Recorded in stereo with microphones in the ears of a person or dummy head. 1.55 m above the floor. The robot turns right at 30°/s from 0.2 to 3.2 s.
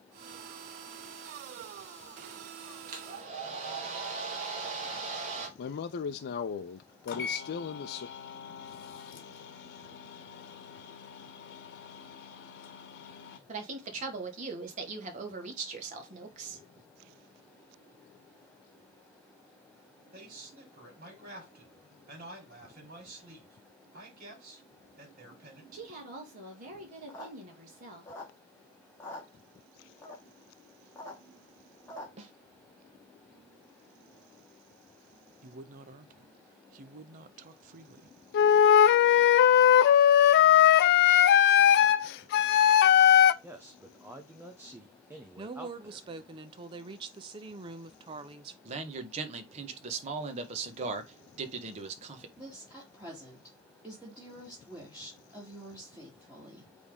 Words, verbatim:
My mother is now old, but is still in the su- But I think the trouble with you is that you have overreached yourself, Noakes. They snicker at my grafting, and I laugh in my sleep. I guess that they're penitent. She had also a very good opinion of herself. He would not argue. He would not talk freely. Yes, but I do not see anyone. No word was spoken until they reached the sitting room of Tarling's. Lanyard gently pinched the small end of a cigar, dipped it into his coffee. This, at present, is the dearest wish of yours faithfully,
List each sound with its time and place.
2.9 s a hair dryer: 50° right (ahead or behind), 2 m; by 5.5 s 45° right (ahead or behind), 2 m
5.6 s a man speaking: 55° left (ahead or behind), 0.7 m
7.1 s a microwave: 60° left (ahead or behind), 1.3 m
13.5 s a woman speaking: 45° right (ahead or behind), 2 m
20.1 s a man speaking: 50° right (ahead or behind), 4.5 m
25.7 s a woman speaking: 50° right (ahead or behind), 2.5 m
27.1 s a squeak: 20° left (ahead or behind), 2.5 m
32.2 s a snare drum: 40° right (ahead or behind), 1.2 m
35.4 s a man speaking: 50° right (ahead or behind), 0.6 m
38.3 s a flute: 60° left (ahead or behind), 0.6 m
43.4 s a man speaking: 5° right (ahead or behind), 0.9 m
45.4 s a woman speaking: 30° right (ahead or behind), 0.9 m
48.6 s a man speaking: 40° right (ahead or behind), 1.5 m
52.4 s a woman speaking: 15° right (ahead or behind), 2 m